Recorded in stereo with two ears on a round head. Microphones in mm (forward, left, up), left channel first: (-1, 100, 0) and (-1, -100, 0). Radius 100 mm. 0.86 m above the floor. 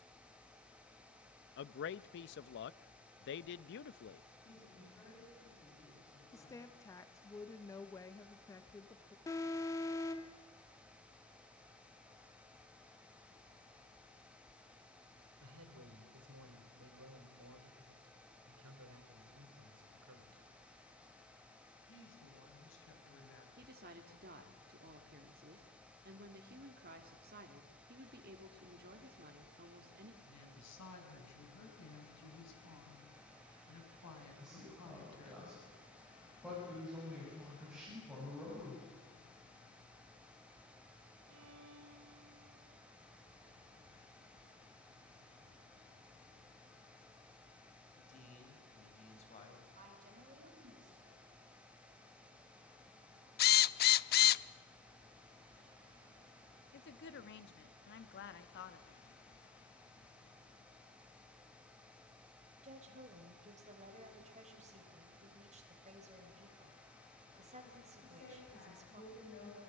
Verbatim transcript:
A great piece of luck. They did beautifully. The stamp tax would in no way have affected the poor. A headwind this morning made Rowan alarmed. He counted on those movements of courage. He's the one who stepped her in after. He decided to die, to all appearances, and when the hue and cry subsided, he would be able to enjoy his money almost anywhere. And the sigh that trickled down through his arm in a quiet, proprietor asked, but it was only a flock of sheep on the road. Dean and Dean's wife. I generated music. It's a good arrangement, and I'm glad I thought of it. Judge Hillen gives the letter of the treasure seeker who reached the Fraser and People, the sentence of which is as full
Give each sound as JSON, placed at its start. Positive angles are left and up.
{"t": 1.6, "sound": "a man speaking", "side_deg": 50, "distance_m": 0.6}
{"t": 4.5, "sound": "a woman speaking", "side_deg": 20, "distance_m": 7.5}
{"t": 6.3, "sound": "a woman speaking", "side_deg": 15, "distance_m": 0.8}
{"t": 9.3, "sound": "an alarm", "side_deg": 15, "distance_m": 1.6}
{"t": 15.4, "sound": "a man speaking", "side_deg": -75, "distance_m": 3.0}
{"t": 21.9, "sound": "a man speaking", "side_deg": 65, "distance_m": 5.5}
{"t": 23.6, "sound": "a woman speaking", "side_deg": -45, "distance_m": 1.7}
{"t": 30.2, "sound": "a woman speaking", "side_deg": 85, "distance_m": 5.5}
{"t": 34.4, "sound": "a man speaking", "side_deg": -5, "distance_m": 7.0}
{"t": 41.3, "sound": "a violin", "side_deg": -65, "distance_m": 2.0}
{"t": 48.0, "sound": "a man speaking", "side_deg": 30, "distance_m": 5.5}
{"t": 49.7, "sound": "a woman speaking", "side_deg": -35, "distance_m": 5.5}
{"t": 53.4, "sound": "a drill", "side_deg": 45, "distance_m": 0.6}
{"t": 56.7, "sound": "a woman speaking", "side_deg": 50, "distance_m": 1.5}
{"t": 62.6, "sound": "a woman speaking", "side_deg": -30, "distance_m": 3.5}
{"t": 68.0, "sound": "a woman speaking", "side_deg": 45, "distance_m": 7.0}